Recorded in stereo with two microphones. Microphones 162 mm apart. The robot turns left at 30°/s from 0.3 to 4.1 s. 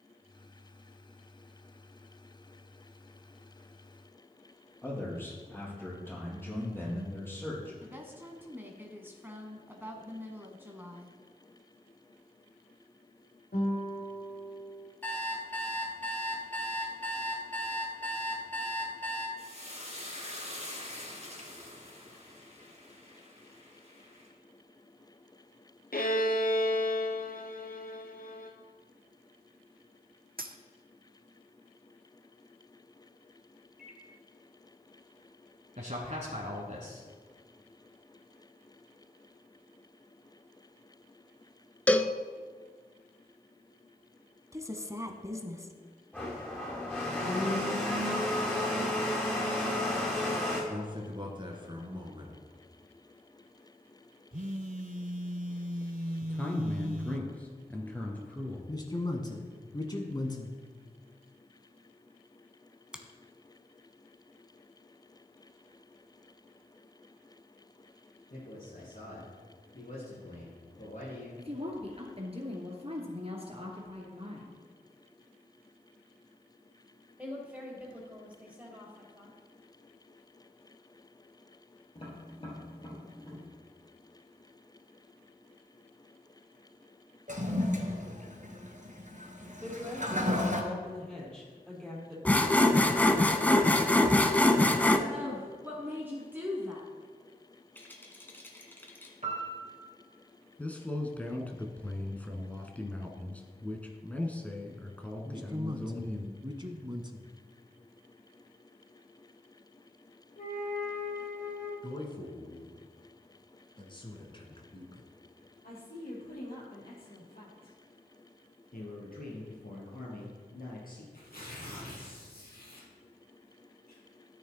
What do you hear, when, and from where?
4.8 s a man speaking: 15° left (ahead or behind), 4 m
7.8 s a woman speaking: 15° right (ahead or behind), 1.1 m
13.5 s a guitar: 75° left (ahead or behind), 5 m
15.0 s an alarm clock: 10° left (ahead or behind), 2 m
19.4 s frying: 40° right (ahead or behind), 3 m
25.9 s a violin: 70° left (ahead or behind), 1.3 m
30.4 s a dropped coin: 70° right (ahead or behind), 0.8 m
33.8 s a microwave: 50° left (ahead or behind), 1.3 m
35.8 s a man speaking: 45° right (ahead or behind), 1.5 m
41.9 s a cowbell: 10° left (ahead or behind), 0.5 m
44.5 s a woman speaking: 20° right (ahead or behind), 1.0 m
46.1 s a blender: 10° left (ahead or behind), 4.5 m
50.7 s a man speaking: 30° right (ahead or behind), 2 m
54.3 s a phone buzzing: 55° right (ahead or behind), 0.5 m
56.2 s a man speaking: 10° left (ahead or behind), 2.5 m
58.7 s a man speaking: 25° left (ahead or behind), 1.3 m
62.9 s a finger snap: 5° right (ahead or behind), 1.0 m
68.3 s a man speaking: 70° left (ahead or behind), 5 m
71.4 s a woman speaking: 40° right (ahead or behind), 2.5 m
77.2 s a woman speaking: 10° right (ahead or behind), 4 m
82.0 s tapping: 35° left (ahead or behind), 4 m
87.3 s a toilet flushing: 55° right (ahead or behind), 1.6 m
89.6 s a woman speaking: 5° left (ahead or behind), 4 m
92.2 s sawing: 10° left (ahead or behind), 0.7 m
95.1 s a woman speaking: 15° right (ahead or behind), 1.6 m
97.8 s a rattle: 15° left (ahead or behind), 1.8 m
99.2 s a piano: 50° right (ahead or behind), 3 m
100.6 s a man speaking: 10° left (ahead or behind), 1.4 m
105.2 s a man speaking: 30° right (ahead or behind), 1.1 m
110.4 s a flute: 60° left (ahead or behind), 3 m
111.8 s a man speaking: 30° left (ahead or behind), 2 m
115.6 s a woman speaking: 65° left (ahead or behind), 4 m
118.7 s a man speaking: 65° left (ahead or behind), 3 m
121.1 s tearing paper: 70° left (ahead or behind), 4 m